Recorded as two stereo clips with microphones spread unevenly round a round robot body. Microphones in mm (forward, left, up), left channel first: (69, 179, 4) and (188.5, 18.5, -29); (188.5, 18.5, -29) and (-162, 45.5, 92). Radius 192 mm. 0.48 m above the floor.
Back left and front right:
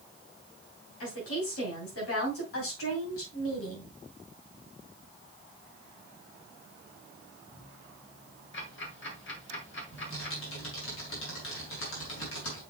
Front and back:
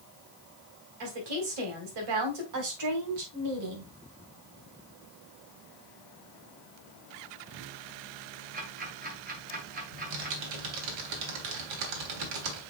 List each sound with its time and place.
1.0 s a woman speaking: 150° left, 3.5 m
2.5 s a woman speaking: 130° left, 2.5 m
8.5 s ticking: 105° left, 2.5 m
9.9 s typing on a keyboard: 165° left, 2 m